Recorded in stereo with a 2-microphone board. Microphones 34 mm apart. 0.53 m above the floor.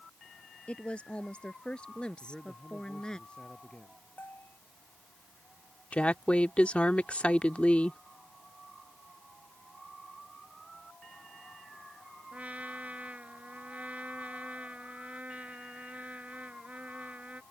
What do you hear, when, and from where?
0.7 s a woman speaking: 40° left (ahead or behind); by 3.2 s 25° left (ahead or behind)
2.2 s a man speaking: 30° left (ahead or behind)
4.2 s a bell: 80° left
5.9 s a woman speaking: 40° left (ahead or behind)
12.3 s a trumpet: 50° right (ahead or behind)